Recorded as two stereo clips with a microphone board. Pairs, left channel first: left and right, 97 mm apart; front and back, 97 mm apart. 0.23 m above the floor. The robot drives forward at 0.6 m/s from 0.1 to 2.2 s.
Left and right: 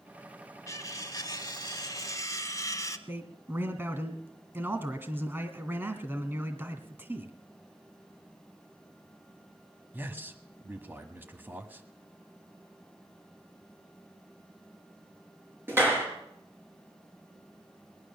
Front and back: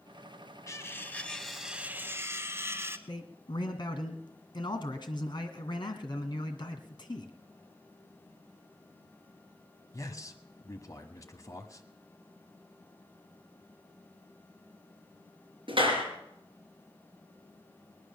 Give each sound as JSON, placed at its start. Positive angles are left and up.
{"t": 0.7, "sound": "cutlery clinking", "azimuth_deg": 45, "distance_m": 1.0}
{"t": 3.1, "sound": "a man speaking", "azimuth_deg": -25, "distance_m": 2.0}
{"t": 9.9, "sound": "a man speaking", "azimuth_deg": -30, "distance_m": 1.4}
{"t": 15.7, "sound": "a clap", "azimuth_deg": -155, "distance_m": 4.0}